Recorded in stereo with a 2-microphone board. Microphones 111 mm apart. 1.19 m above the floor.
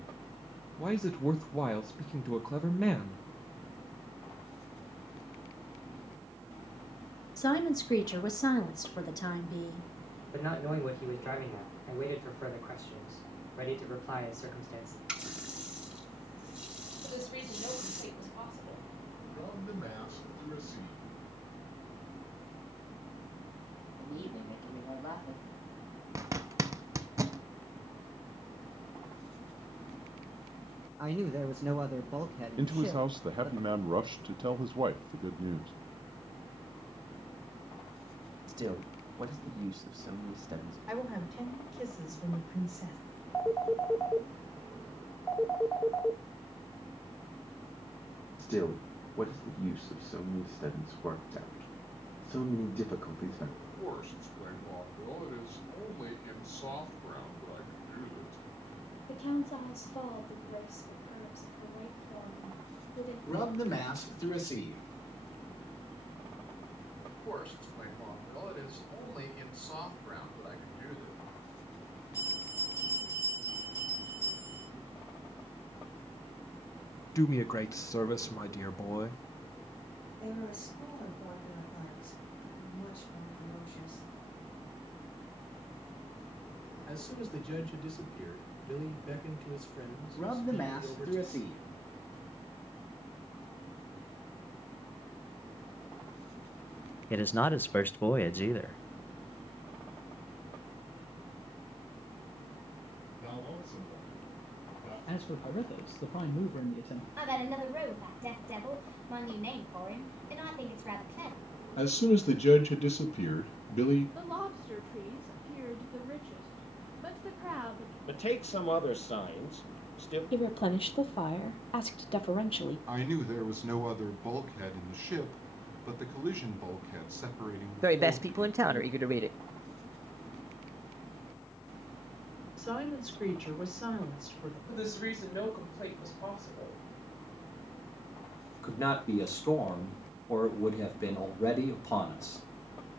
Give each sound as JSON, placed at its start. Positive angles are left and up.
{"t": 0.8, "sound": "a man speaking", "side_deg": 10, "distance_m": 0.8}
{"t": 7.4, "sound": "a woman speaking", "side_deg": 35, "distance_m": 1.5}
{"t": 10.3, "sound": "a man speaking", "side_deg": 25, "distance_m": 3.0}
{"t": 15.1, "sound": "a running tap", "side_deg": -10, "distance_m": 1.8}
{"t": 17.0, "sound": "a woman speaking", "side_deg": 70, "distance_m": 4.5}
{"t": 19.3, "sound": "a man speaking", "side_deg": 25, "distance_m": 8.0}
{"t": 24.0, "sound": "a woman speaking", "side_deg": 30, "distance_m": 5.5}
{"t": 26.1, "sound": "a zipper", "side_deg": -30, "distance_m": 0.6}
{"t": 31.0, "sound": "a man speaking", "side_deg": -20, "distance_m": 0.8}
{"t": 32.6, "sound": "a man speaking", "side_deg": -45, "distance_m": 0.6}
{"t": 38.5, "sound": "a man speaking", "side_deg": -35, "distance_m": 1.5}
{"t": 40.9, "sound": "a woman speaking", "side_deg": 0, "distance_m": 5.0}
{"t": 43.3, "sound": "a phone ringing", "side_deg": 10, "distance_m": 1.6}
{"t": 48.4, "sound": "a man speaking", "side_deg": 20, "distance_m": 1.5}
{"t": 53.6, "sound": "a man speaking", "side_deg": 25, "distance_m": 2.5}
{"t": 59.1, "sound": "a woman speaking", "side_deg": 70, "distance_m": 2.5}
{"t": 63.3, "sound": "a man speaking", "side_deg": 30, "distance_m": 3.0}
{"t": 67.1, "sound": "a man speaking", "side_deg": 10, "distance_m": 5.5}
{"t": 72.1, "sound": "a bell", "side_deg": 30, "distance_m": 7.0}
{"t": 77.2, "sound": "a man speaking", "side_deg": 30, "distance_m": 0.8}
{"t": 80.2, "sound": "a woman speaking", "side_deg": 20, "distance_m": 8.5}
{"t": 86.9, "sound": "a man speaking", "side_deg": 5, "distance_m": 3.0}
{"t": 90.2, "sound": "a man speaking", "side_deg": 25, "distance_m": 1.5}
{"t": 97.1, "sound": "a man speaking", "side_deg": 20, "distance_m": 0.5}
{"t": 103.2, "sound": "a man speaking", "side_deg": 10, "distance_m": 7.0}
{"t": 105.1, "sound": "a man speaking", "side_deg": 60, "distance_m": 1.0}
{"t": 107.2, "sound": "a woman speaking", "side_deg": -20, "distance_m": 5.0}
{"t": 111.8, "sound": "a man speaking", "side_deg": 80, "distance_m": 1.2}
{"t": 114.2, "sound": "a woman speaking", "side_deg": -15, "distance_m": 0.9}
{"t": 118.1, "sound": "a man speaking", "side_deg": 80, "distance_m": 1.1}
{"t": 120.3, "sound": "a woman speaking", "side_deg": 55, "distance_m": 1.0}
{"t": 122.9, "sound": "a man speaking", "side_deg": -20, "distance_m": 1.6}
{"t": 127.8, "sound": "a man speaking", "side_deg": -25, "distance_m": 0.5}
{"t": 132.6, "sound": "a woman speaking", "side_deg": -5, "distance_m": 3.5}
{"t": 134.7, "sound": "a woman speaking", "side_deg": 30, "distance_m": 5.0}
{"t": 138.6, "sound": "a man speaking", "side_deg": 30, "distance_m": 1.8}